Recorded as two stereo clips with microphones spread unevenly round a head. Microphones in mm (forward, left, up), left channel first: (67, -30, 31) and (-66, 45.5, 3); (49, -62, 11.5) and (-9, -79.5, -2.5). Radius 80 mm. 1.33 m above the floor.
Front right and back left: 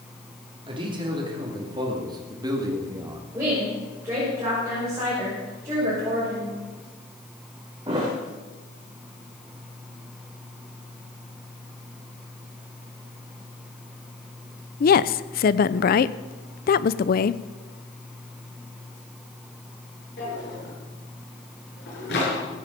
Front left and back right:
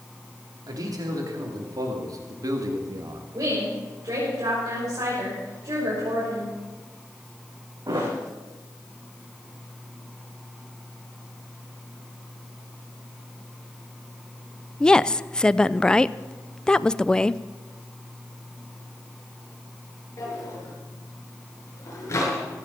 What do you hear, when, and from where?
0.7 s a man speaking: 150° right, 3.5 m; by 3.2 s 140° right, 2 m
3.3 s a woman speaking: 135° right, 6 m
7.9 s a thud: 140° right, 5.5 m
14.8 s a woman speaking: 65° right, 0.5 m
20.2 s a drawer: 15° right, 6 m